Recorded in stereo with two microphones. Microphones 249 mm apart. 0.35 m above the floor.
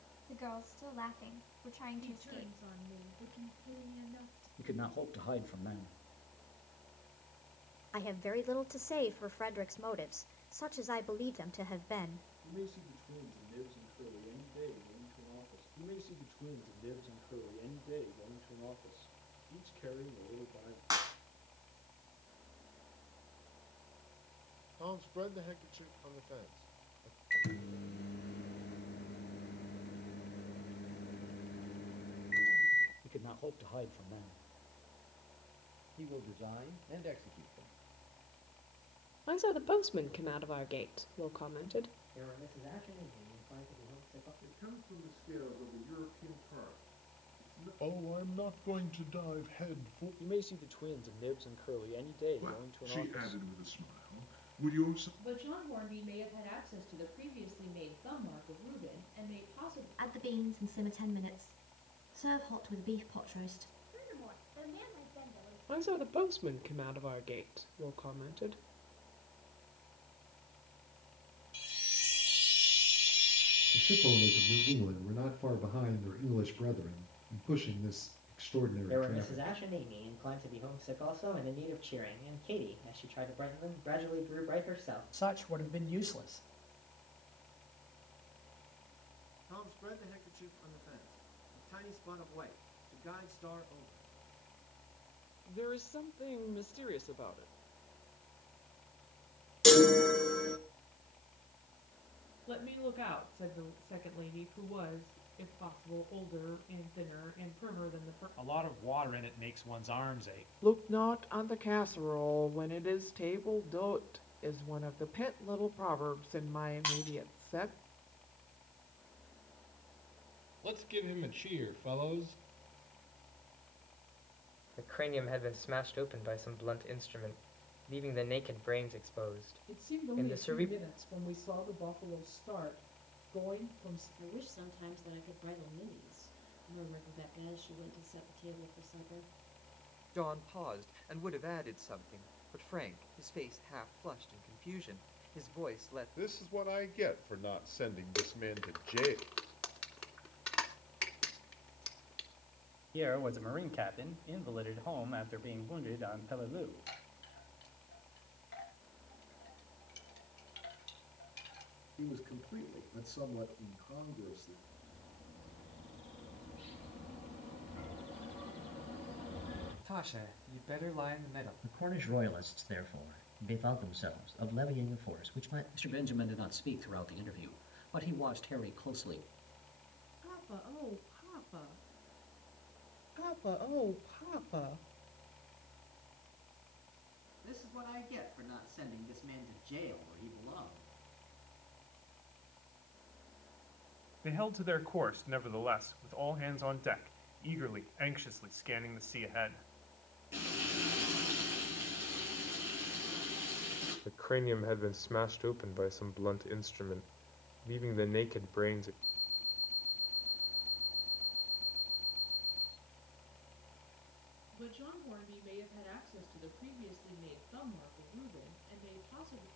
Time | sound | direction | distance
0.3 | a woman speaking | 10° left (ahead or behind) | 3 m
2.0 | a woman speaking | 45° right (ahead or behind) | 5.5 m
4.6 | a man speaking | 50° left (ahead or behind) | 1.9 m
7.9 | a woman speaking | 10° left (ahead or behind) | 0.9 m
12.4 | a man speaking | 50° right (ahead or behind) | 5 m
15.8 | a man speaking | 10° left (ahead or behind) | 9.5 m
20.9 | a clap | 15° right (ahead or behind) | 2.5 m
24.8 | a man speaking | 20° right (ahead or behind) | 1.3 m
27.3 | a microwave | 45° left (ahead or behind) | 1.0 m
33.0 | a man speaking | 25° left (ahead or behind) | 1.3 m
36.0 | a man speaking | 35° right (ahead or behind) | 1.4 m
39.3 | a woman speaking | 25° left (ahead or behind) | 1.0 m
42.1 | a man speaking | 5° right (ahead or behind) | 6.5 m
44.4 | a man speaking | 50° right (ahead or behind) | 5.5 m
47.8 | a man speaking | 30° left (ahead or behind) | 1.4 m
50.2 | a man speaking | 20° left (ahead or behind) | 0.9 m
52.4 | a man speaking | 50° right (ahead or behind) | 4 m
55.2 | a woman speaking | 35° right (ahead or behind) | 7 m
60.0 | a woman speaking | 60° right (ahead or behind) | 3 m
63.9 | a woman speaking | 15° right (ahead or behind) | 6.5 m
65.7 | a woman speaking | 25° right (ahead or behind) | 1.2 m
71.5 | a chime | 5° right (ahead or behind) | 2.5 m
73.7 | a man speaking | centre (ahead or behind) | 5.5 m
78.9 | a man speaking | 25° right (ahead or behind) | 9 m
85.1 | a man speaking | 15° left (ahead or behind) | 2 m
89.5 | a man speaking | 10° left (ahead or behind) | 4.5 m
95.5 | a woman speaking | 25° left (ahead or behind) | 0.9 m
99.6 | a chime | centre (ahead or behind) | 1.4 m
102.5 | a woman speaking | 25° left (ahead or behind) | 6.5 m
108.4 | a man speaking | 25° left (ahead or behind) | 2.0 m
110.6 | a woman speaking | 5° left (ahead or behind) | 1.1 m
116.8 | breaking glass | 5° left (ahead or behind) | 7 m
120.6 | a man speaking | 30° right (ahead or behind) | 2 m
124.8 | a man speaking | 5° left (ahead or behind) | 1.6 m
129.7 | a woman speaking | 15° left (ahead or behind) | 6.5 m
134.2 | a woman speaking | 25° right (ahead or behind) | 4.5 m
140.2 | a woman speaking | 5° right (ahead or behind) | 1.0 m
146.2 | a man speaking | 35° left (ahead or behind) | 1.3 m
148.2 | crumpling | 5° left (ahead or behind) | 2 m
152.9 | a man speaking | 10° right (ahead or behind) | 2 m
156.9 | a chime | 45° left (ahead or behind) | 4.5 m
162.0 | a man speaking | 40° left (ahead or behind) | 5.5 m
164.6 | a bird | 25° left (ahead or behind) | 9 m
169.8 | a man speaking | 20° right (ahead or behind) | 3 m
171.6 | a man speaking | 50° right (ahead or behind) | 2.5 m
175.7 | a man speaking | 65° left (ahead or behind) | 2.0 m
180.2 | a woman speaking | centre (ahead or behind) | 4 m
183.2 | a woman speaking | 40° left (ahead or behind) | 1.3 m
187.4 | a man speaking | 65° right (ahead or behind) | 3.5 m
194.2 | a man speaking | 10° right (ahead or behind) | 1.5 m
200.3 | frying | 10° right (ahead or behind) | 7 m
204.1 | a man speaking | 15° left (ahead or behind) | 0.9 m
209.0 | an alarm clock | 10° left (ahead or behind) | 4.5 m
214.5 | a woman speaking | 60° right (ahead or behind) | 9.5 m